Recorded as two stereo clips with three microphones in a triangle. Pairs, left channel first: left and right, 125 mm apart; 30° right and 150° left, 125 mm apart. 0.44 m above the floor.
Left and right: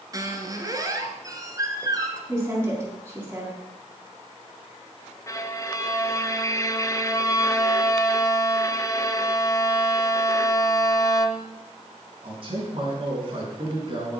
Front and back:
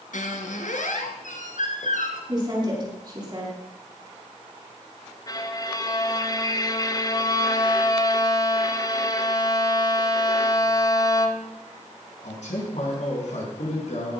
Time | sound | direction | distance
0.1 | a squeak | 30° right | 1.6 m
2.3 | a woman speaking | 160° right | 4.5 m
5.3 | a violin | 25° left | 0.8 m
12.2 | a man speaking | 45° right | 5.5 m